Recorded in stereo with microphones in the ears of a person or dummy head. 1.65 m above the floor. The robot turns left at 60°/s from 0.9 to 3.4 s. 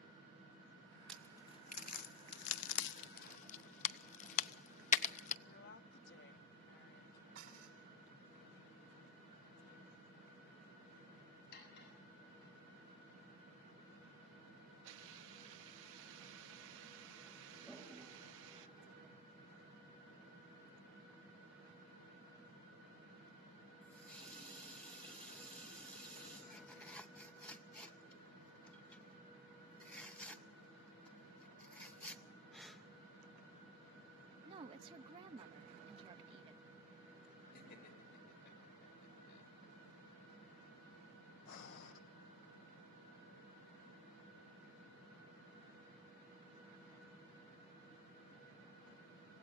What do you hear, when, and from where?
1.1 s a crack: centre (ahead or behind), 0.7 m; by 5.4 s 40° left (ahead or behind), 0.7 m
5.5 s a woman speaking: 55° left (ahead or behind), 0.8 m
7.3 s dishes clattering: 70° right (ahead or behind), 4.5 m
11.5 s cutlery clinking: 60° left (ahead or behind), 8 m
14.8 s a hiss: 75° right (ahead or behind), 0.7 m
17.7 s a toilet flushing: 5° right (ahead or behind), 4 m
23.8 s a running tap: 5° left (ahead or behind), 8.5 m
26.5 s tearing paper: 5° left (ahead or behind), 0.9 m
32.5 s breathing: centre (ahead or behind), 1.1 m
34.5 s a woman speaking: 30° right (ahead or behind), 0.7 m
37.5 s laughter: 60° left (ahead or behind), 6.5 m
41.5 s breathing: 65° left (ahead or behind), 1.3 m